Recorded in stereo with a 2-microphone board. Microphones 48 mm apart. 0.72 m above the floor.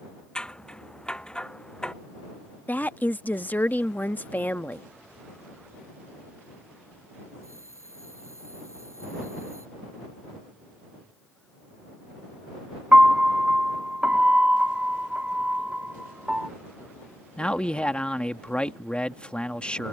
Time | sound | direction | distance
0.3 | scissors | 15° left (ahead or behind) | ?
2.7 | a woman speaking | 35° left (ahead or behind) | ?
7.4 | a bell | 85° right | ?
12.9 | a piano | 25° right (ahead or behind) | ?
17.4 | a man speaking | 20° left (ahead or behind) | ?